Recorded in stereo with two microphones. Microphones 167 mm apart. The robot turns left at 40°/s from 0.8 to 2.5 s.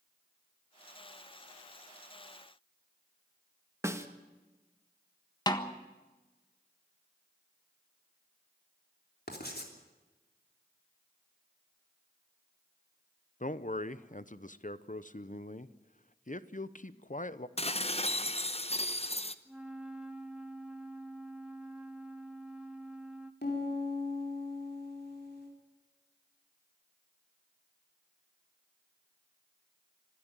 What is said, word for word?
Don't worry, answered the Scarecrow soothingly. If you'll keep quiet long...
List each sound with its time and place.
3.8 s a snare drum: 15° right (ahead or behind), 1.4 m
5.5 s a snare drum: 25° left (ahead or behind), 1.3 m
9.3 s writing: 75° left (ahead or behind), 3 m
13.4 s a man speaking: 50° left (ahead or behind), 0.8 m
17.6 s dishes clattering: 40° left (ahead or behind), 0.8 m
19.4 s a flute: 5° right (ahead or behind), 1.2 m
23.4 s a piano: 85° left, 5 m